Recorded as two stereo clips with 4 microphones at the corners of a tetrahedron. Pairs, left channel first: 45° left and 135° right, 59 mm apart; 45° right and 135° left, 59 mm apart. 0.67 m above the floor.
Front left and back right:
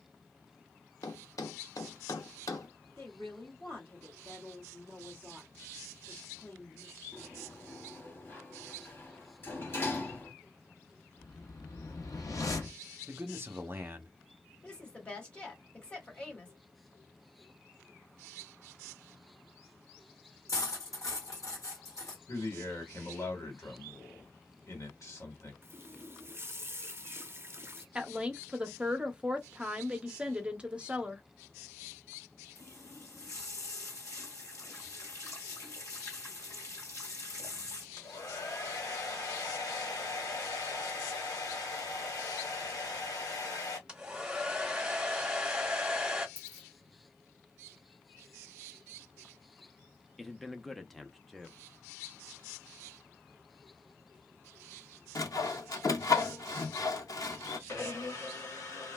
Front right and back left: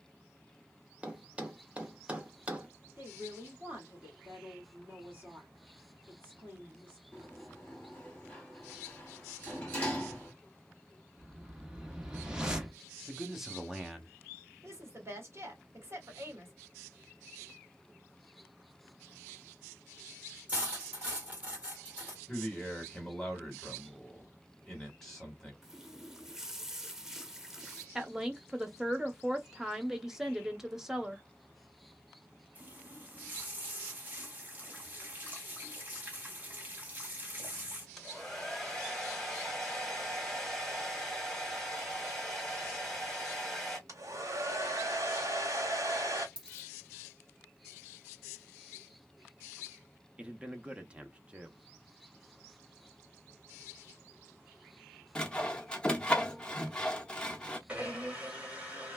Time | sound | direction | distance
1.0 | a thud | 65° left | 0.7 m
3.0 | a woman speaking | 85° left | 1.6 m
7.1 | a sliding door | 15° left | 1.5 m
11.2 | a whoosh | 60° left | 0.7 m
13.1 | a man speaking | 140° right | 0.7 m
14.6 | a woman speaking | 110° left | 1.5 m
20.5 | cutlery clinking | 65° left | 1.3 m
22.3 | a man speaking | 35° left | 1.5 m
25.6 | a running tap | 145° right | 0.5 m
27.9 | a woman speaking | 160° right | 0.7 m
32.5 | a running tap | 75° left | 1.7 m
38.0 | a hair dryer | 35° left | 1.1 m
43.9 | a hair dryer | 145° left | 1.1 m
46.4 | a dropped coin | 60° left | 1.1 m
50.2 | a man speaking | 125° left | 0.5 m
55.1 | sawing | 30° left | 0.6 m
57.7 | a blender | 65° left | 1.4 m